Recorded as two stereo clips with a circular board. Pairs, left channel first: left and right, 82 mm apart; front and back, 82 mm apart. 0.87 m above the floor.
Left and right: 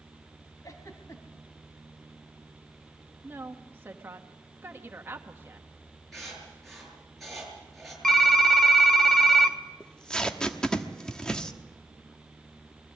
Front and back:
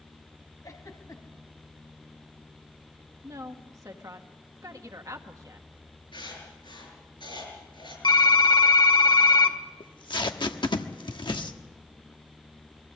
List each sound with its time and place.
0.6 s a giggle: 45° left, 2 m
3.2 s a woman speaking: 145° right, 1.5 m
6.1 s writing: straight ahead, 8.5 m
8.0 s typing on a keyboard: 5° left, 1.5 m
9.8 s tape being pulled: 10° left, 1.2 m